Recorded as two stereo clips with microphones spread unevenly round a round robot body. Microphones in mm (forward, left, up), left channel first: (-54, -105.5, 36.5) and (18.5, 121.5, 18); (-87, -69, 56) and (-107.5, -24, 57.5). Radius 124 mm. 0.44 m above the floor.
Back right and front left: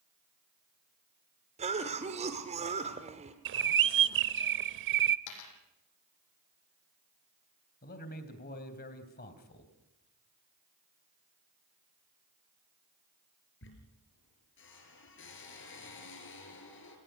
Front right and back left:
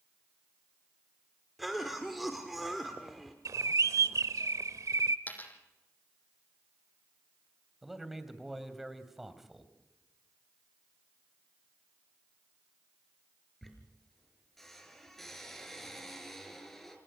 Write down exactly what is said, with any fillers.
The letter made the boy very thoughtful.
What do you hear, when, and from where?
1.6 s a cough: 25° left, 1.3 m
3.5 s a bird: 115° left, 0.7 m
5.3 s a dropped coin: 120° right, 4.5 m
7.8 s a man speaking: 160° right, 3.5 m
13.6 s a squeak: 150° right, 5.5 m